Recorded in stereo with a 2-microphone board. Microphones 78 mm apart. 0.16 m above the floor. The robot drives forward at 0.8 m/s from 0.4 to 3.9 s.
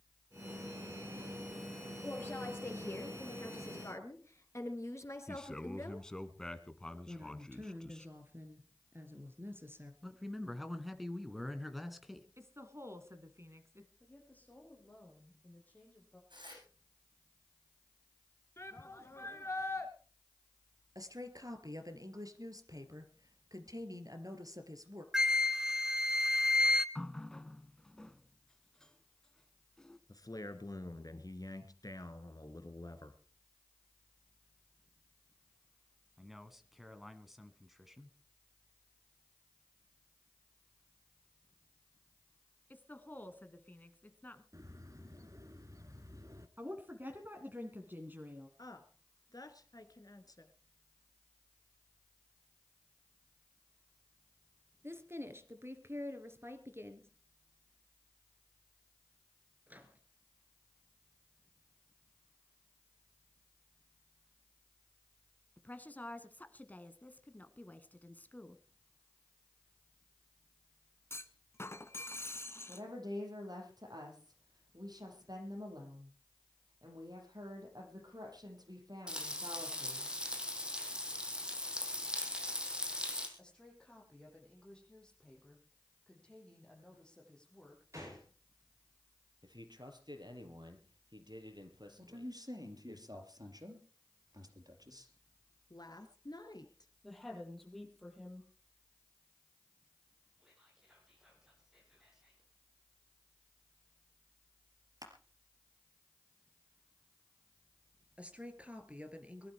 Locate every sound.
2.0 s a woman speaking: 25° left (ahead or behind), 4 m; by 6.0 s 40° left (ahead or behind), 3 m
5.3 s a man speaking: 10° left (ahead or behind), 1.4 m
7.1 s a woman speaking: 30° right (ahead or behind), 2 m
10.0 s a man speaking: centre (ahead or behind), 1.7 m
12.4 s a woman speaking: 35° right (ahead or behind), 1.8 m
14.0 s a woman speaking: 20° left (ahead or behind), 7.5 m
16.3 s tearing paper: 80° right, 10 m
18.6 s a shout: 35° left (ahead or behind), 2.5 m
20.9 s a woman speaking: 50° right (ahead or behind), 2.5 m
25.1 s a flute: 5° right (ahead or behind), 0.8 m
26.9 s a running tap: 10° left (ahead or behind), 0.9 m
30.1 s a man speaking: 55° left (ahead or behind), 1.8 m
36.2 s a man speaking: 5° right (ahead or behind), 1.3 m
42.7 s a woman speaking: 25° left (ahead or behind), 1.6 m
44.5 s a bird: 45° right (ahead or behind), 1.1 m
46.6 s a woman speaking: 25° right (ahead or behind), 1.8 m
48.6 s a woman speaking: 55° left (ahead or behind), 1.9 m
54.8 s a woman speaking: 30° right (ahead or behind), 2 m
59.7 s a microwave: 20° right (ahead or behind), 2.0 m
65.6 s a woman speaking: 20° left (ahead or behind), 1.3 m
71.1 s a clunk: 35° left (ahead or behind), 0.9 m
72.7 s a woman speaking: 60° right (ahead or behind), 6 m
79.1 s frying: 15° right (ahead or behind), 4 m
83.4 s a woman speaking: 10° left (ahead or behind), 6.5 m
87.9 s a gunshot: 45° right (ahead or behind), 7.5 m
89.4 s a man speaking: 70° right (ahead or behind), 3 m
92.0 s a man speaking: 55° right (ahead or behind), 3.5 m
95.7 s a woman speaking: 60° left (ahead or behind), 2.5 m
97.0 s a woman speaking: centre (ahead or behind), 5.5 m
100.4 s whispering: 5° right (ahead or behind), 6 m
105.0 s crushing: 55° right (ahead or behind), 3.5 m
108.2 s a woman speaking: 15° right (ahead or behind), 2.5 m